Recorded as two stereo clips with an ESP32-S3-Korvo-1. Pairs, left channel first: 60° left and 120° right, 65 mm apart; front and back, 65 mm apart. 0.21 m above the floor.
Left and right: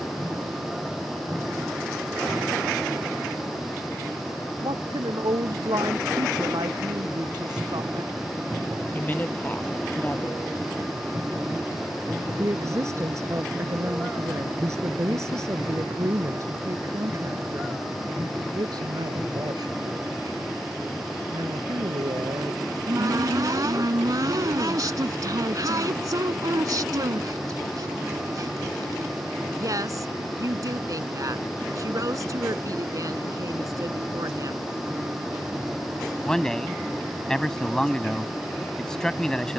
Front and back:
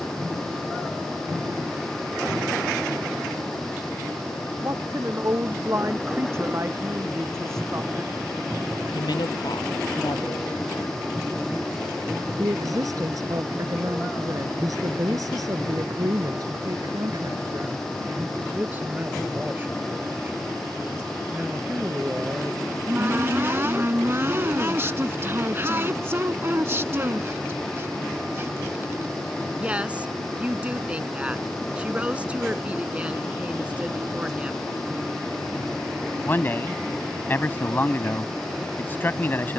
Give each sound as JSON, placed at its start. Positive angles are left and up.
{"t": 4.6, "sound": "a woman speaking", "azimuth_deg": -130}
{"t": 8.9, "sound": "a woman speaking", "azimuth_deg": 0}
{"t": 12.3, "sound": "a woman speaking", "azimuth_deg": -155}
{"t": 18.5, "sound": "a man speaking", "azimuth_deg": -120}
{"t": 22.6, "sound": "a cupboard door", "azimuth_deg": -130}
{"t": 29.6, "sound": "a woman speaking", "azimuth_deg": -115}
{"t": 36.2, "sound": "a man speaking", "azimuth_deg": -10}